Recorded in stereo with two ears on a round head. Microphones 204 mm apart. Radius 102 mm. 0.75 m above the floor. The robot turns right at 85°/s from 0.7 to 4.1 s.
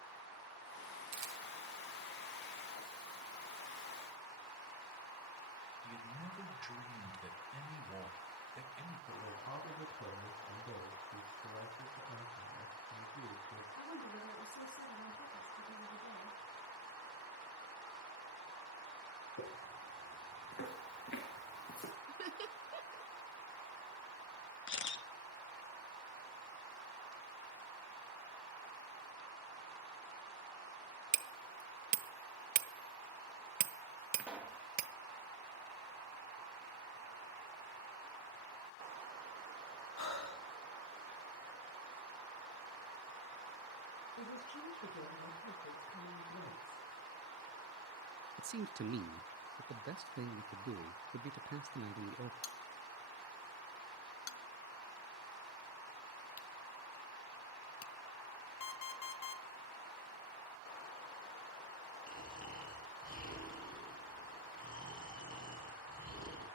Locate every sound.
1.1 s a camera shutter: 85° right, 5.5 m; by 1.4 s 70° right (ahead or behind), 5.5 m
5.8 s a man speaking: centre (ahead or behind), 3.5 m
9.1 s a man speaking: 40° left (ahead or behind), 4.5 m
13.8 s a woman speaking: 75° left (ahead or behind), 7.5 m
19.4 s footsteps: 55° left (ahead or behind), 5 m; by 21.9 s 40° left (ahead or behind), 4 m
22.1 s laughter: 35° right (ahead or behind), 0.6 m
24.7 s a camera shutter: 50° left (ahead or behind), 1.7 m
31.1 s hammering: 35° right (ahead or behind), 1.1 m
34.2 s a pop: 5° right (ahead or behind), 1.1 m
40.0 s breathing: 80° left, 3 m
44.2 s a woman speaking: 55° left (ahead or behind), 3 m
48.4 s a man speaking: 40° right (ahead or behind), 0.6 m
52.4 s a bell: 65° left (ahead or behind), 1.3 m
58.6 s an alarm clock: 90° left, 1.9 m
62.1 s snoring: 35° left (ahead or behind), 6 m